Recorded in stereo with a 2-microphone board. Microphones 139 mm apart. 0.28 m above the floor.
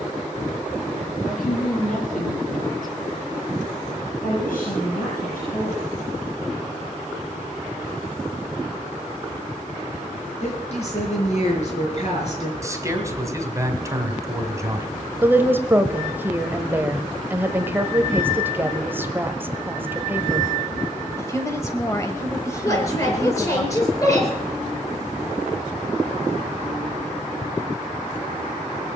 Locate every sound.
1.2 s a woman speaking: 65° left (ahead or behind), 9 m
4.2 s a woman speaking: 80° left, 7 m
10.4 s a woman speaking: 50° left (ahead or behind), 5.5 m
12.6 s a man speaking: 20° right (ahead or behind), 2 m
15.2 s a woman speaking: 15° right (ahead or behind), 1.1 m
21.2 s a woman speaking: 20° left (ahead or behind), 1.2 m
22.6 s a woman speaking: 25° left (ahead or behind), 4 m